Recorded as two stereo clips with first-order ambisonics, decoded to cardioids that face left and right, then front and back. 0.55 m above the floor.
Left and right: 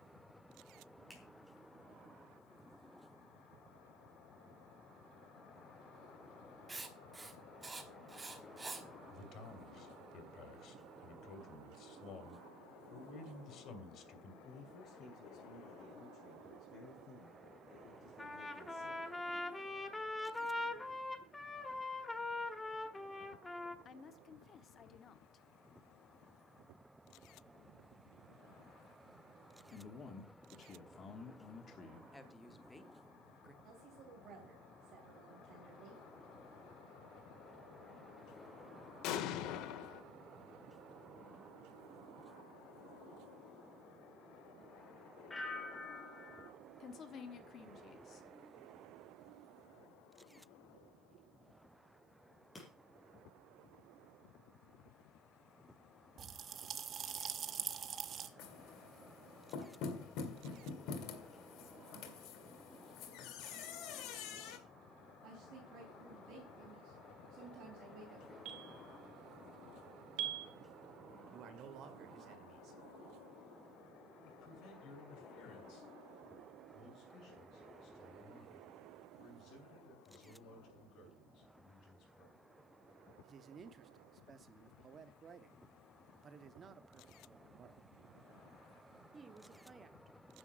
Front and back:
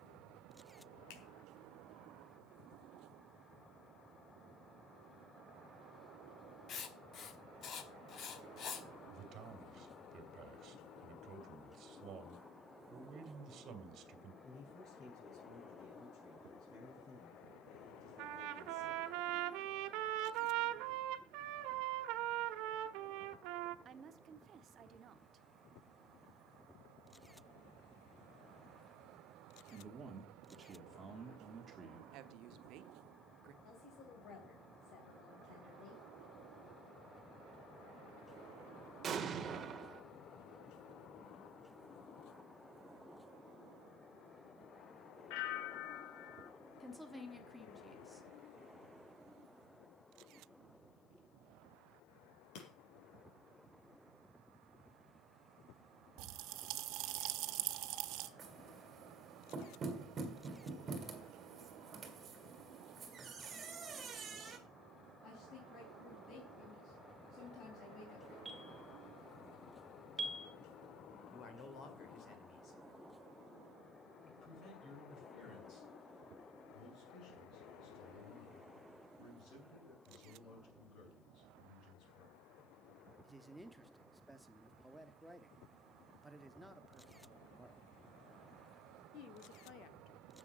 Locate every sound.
1.1 s a finger snap: 5° left, 3 m
6.7 s writing: 20° right, 1.2 m
9.1 s a man speaking: 130° left, 1.9 m
14.4 s a man speaking: 45° left, 6.5 m
18.2 s a trumpet: 170° left, 1.1 m
23.9 s a woman speaking: 140° left, 0.8 m
29.7 s a man speaking: 125° left, 1.3 m
32.1 s a woman speaking: 170° left, 1.0 m
33.6 s a woman speaking: 40° right, 3 m
39.0 s an explosion: 115° left, 1.0 m
45.3 s a bell: 10° left, 2.0 m
46.8 s a woman speaking: 95° left, 1.3 m
52.5 s breaking glass: 15° left, 4.5 m
56.2 s a pop: 150° right, 1.0 m
58.4 s knocking: 115° left, 2.5 m
65.2 s a woman speaking: 55° right, 4 m
68.5 s a bell: 100° right, 1.9 m
71.3 s a man speaking: 50° right, 2.5 m
74.2 s a man speaking: 55° left, 7 m
76.7 s a man speaking: 45° left, 8 m
83.2 s a man speaking: 105° right, 0.7 m
89.1 s a woman speaking: 20° right, 1.1 m